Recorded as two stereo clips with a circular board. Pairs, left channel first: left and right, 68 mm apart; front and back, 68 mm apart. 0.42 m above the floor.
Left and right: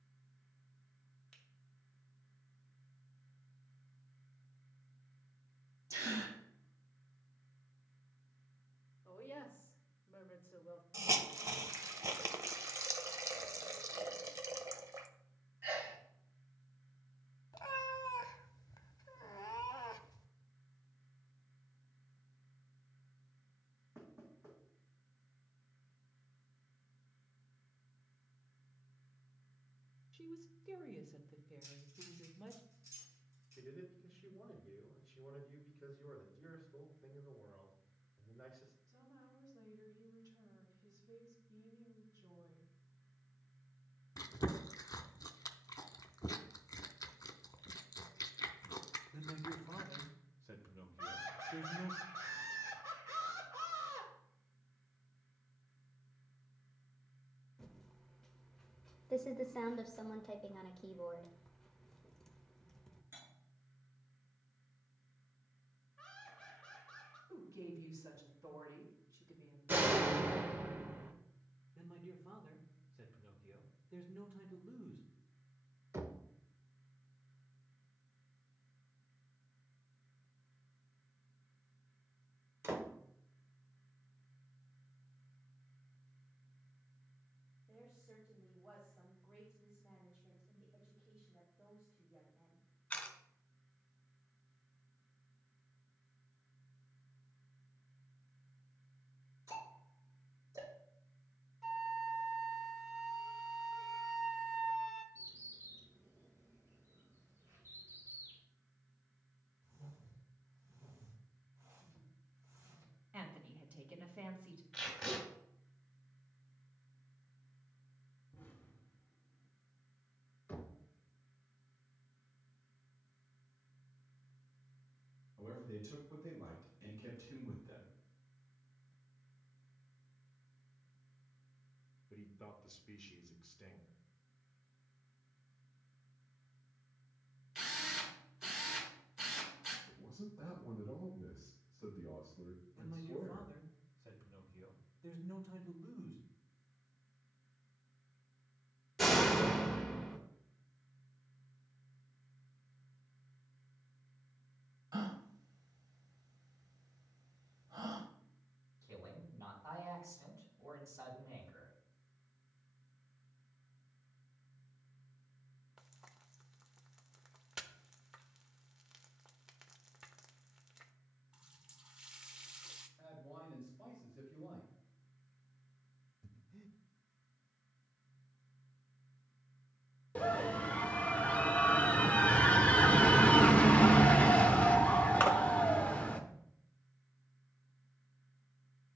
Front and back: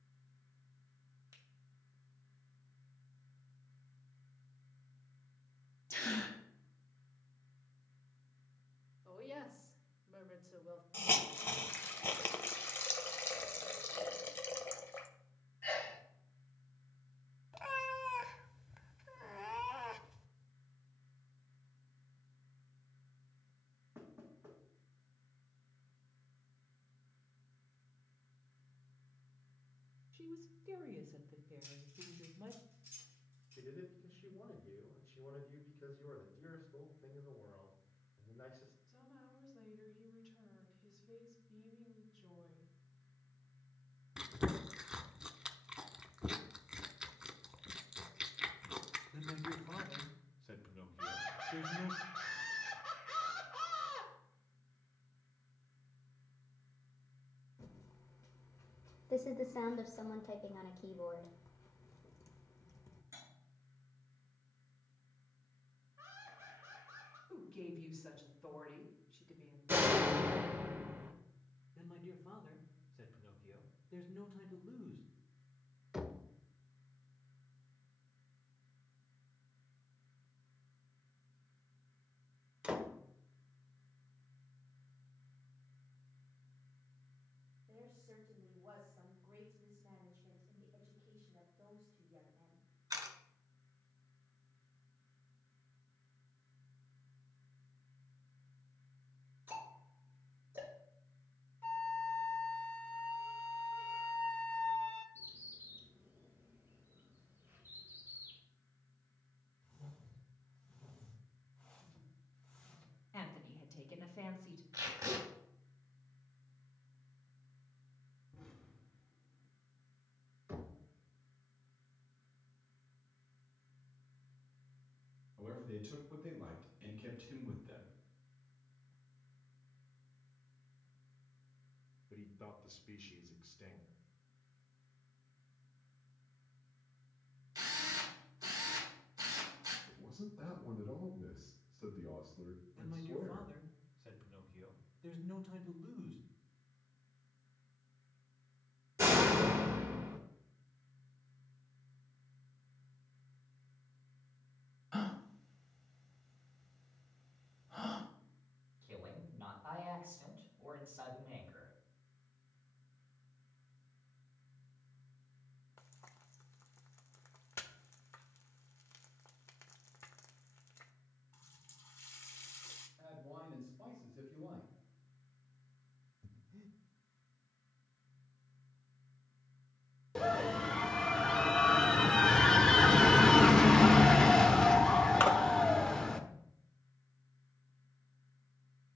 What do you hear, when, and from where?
1.3 s a finger snap: 175° left, 1.6 m
5.9 s a gasp: 55° right, 2.5 m
9.1 s a woman speaking: 85° left, 1.0 m
10.9 s a hiss: 55° right, 0.6 m
15.6 s a sneeze: 50° right, 2 m
17.5 s a cat meowing: 95° left, 0.5 m
23.9 s knocking: 135° right, 2.5 m
30.1 s a woman speaking: 170° right, 0.9 m
31.6 s keys jangling: 125° right, 3 m
33.5 s a man speaking: 10° right, 1.8 m
38.9 s a woman speaking: 85° right, 3 m
44.2 s chewing: 100° left, 0.6 m
49.1 s a man speaking: 75° right, 1.3 m
51.0 s laughter: 75° right, 1.9 m
57.6 s typing on a keyboard: 10° left, 0.7 m
63.1 s cutlery clinking: 140° right, 4 m
66.0 s laughter: 160° left, 2 m
67.3 s a woman speaking: 75° right, 3.5 m
69.7 s a door slam: 135° right, 0.8 m
71.8 s a man speaking: 55° right, 1.2 m
75.9 s knocking: 100° right, 0.7 m
82.6 s a door slam: 115° right, 0.9 m
87.7 s a woman speaking: 165° right, 2.0 m
92.9 s a camera shutter: 160° left, 1.3 m
99.5 s ticking: 120° right, 4 m
101.6 s a flute: straight ahead, 0.7 m
105.2 s a bird: 130° right, 4 m
109.6 s a whoosh: 65° right, 2.5 m
113.1 s a woman speaking: 25° right, 1.8 m
114.7 s tape being pulled: 175° right, 3 m
118.3 s an explosion: 65° left, 1.5 m
120.5 s knocking: 145° left, 1.5 m
125.4 s a man speaking: 115° right, 3.5 m
132.1 s a man speaking: 25° left, 1.0 m
137.6 s a drill: 170° right, 2.5 m
139.9 s a man speaking: 100° right, 3 m
142.8 s a man speaking: 100° right, 2 m
149.0 s a door slam: 175° left, 1.2 m
154.9 s a gasp: 85° right, 0.7 m
158.8 s a man speaking: 120° right, 4 m
165.8 s frying: 10° right, 0.6 m
171.3 s a running tap: 15° right, 0.6 m
173.0 s a man speaking: 150° right, 2 m
176.2 s breathing: straight behind, 0.6 m
180.2 s a scream: 65° left, 0.9 m
185.2 s a splash: 40° left, 1.1 m